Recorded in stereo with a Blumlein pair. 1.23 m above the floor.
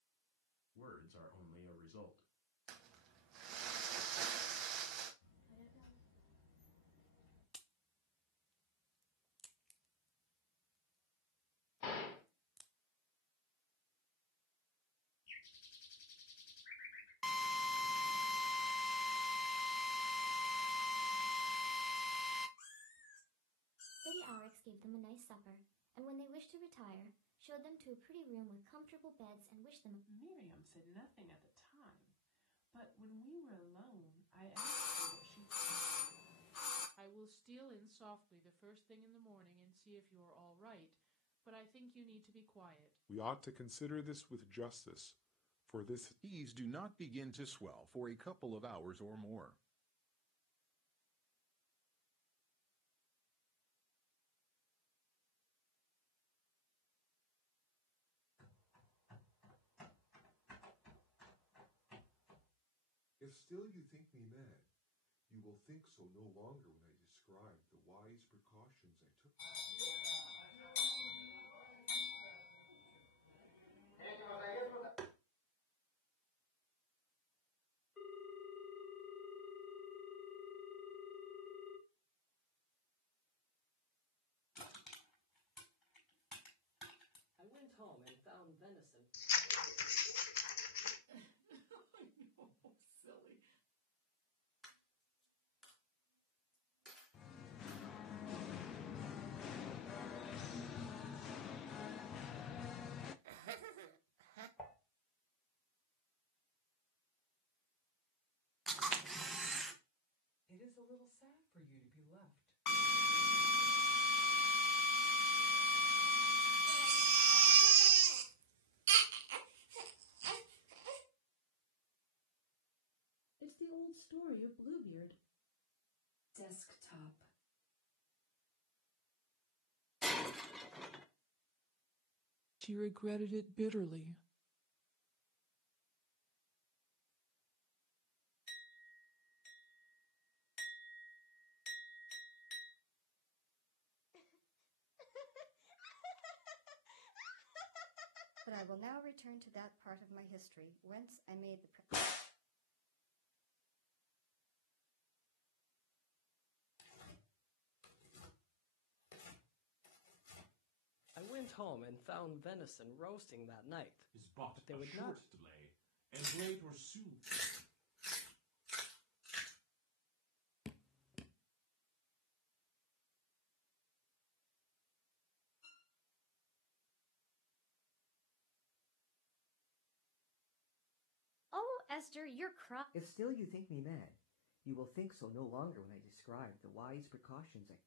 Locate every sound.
0.8 s a man speaking: 50° left, 3 m
2.7 s crumpling: 35° right, 1.4 m
5.2 s a child speaking: 55° left, 2 m
7.5 s a crack: straight ahead, 0.7 m
11.8 s a gunshot: 40° left, 4.5 m
15.3 s a bird: 50° left, 3 m
17.2 s a drill: 5° right, 0.7 m
22.6 s a cat meowing: 45° left, 2.5 m
24.1 s a woman speaking: 40° right, 1.4 m
30.1 s a woman speaking: 5° right, 3.5 m
34.6 s a doorbell: 30° left, 1.2 m
37.0 s a woman speaking: 15° right, 1.4 m
43.1 s a man speaking: 15° left, 0.6 m
46.2 s a man speaking: 10° right, 0.5 m
58.4 s running footsteps: 10° left, 4.5 m
63.2 s a man speaking: 10° left, 4 m
69.4 s a bell: 55° left, 3 m
75.0 s tapping: 10° right, 1.3 m
78.0 s a ringtone: 15° left, 3.5 m
84.5 s crushing: 10° left, 5 m
87.4 s a man speaking: straight ahead, 3 m
89.1 s scissors: 55° left, 0.8 m
91.1 s a giggle: 65° right, 1.8 m
94.6 s a dropped coin: 10° left, 3.5 m
97.1 s singing: 25° left, 0.5 m
103.2 s laughter: 55° right, 1.0 m
104.6 s dishes clattering: 15° left, 2.5 m
108.7 s a camera shutter: 10° right, 1.1 m
110.5 s a woman speaking: 15° left, 5 m
112.7 s a drill: 35° left, 2.5 m
116.7 s a baby crying: 60° right, 1.1 m
123.4 s a woman speaking: 70° left, 0.6 m
126.3 s a woman speaking: 45° left, 3 m
130.0 s breaking glass: 5° left, 0.8 m
132.6 s a woman speaking: 10° right, 0.5 m
138.5 s a clink: 30° left, 2.5 m
144.1 s laughter: 30° left, 1.1 m
148.5 s a woman speaking: 65° right, 0.6 m
151.9 s a crack: 45° left, 1.6 m
156.8 s tearing paper: 55° left, 2 m
161.2 s a man speaking: 45° left, 0.6 m
164.1 s a man speaking: 40° right, 1.5 m
166.2 s chewing: 5° left, 2.5 m
170.7 s dripping: 15° left, 0.6 m
175.6 s a violin: 35° left, 4 m
181.5 s a woman speaking: straight ahead, 0.7 m
182.9 s a man speaking: 50° left, 0.6 m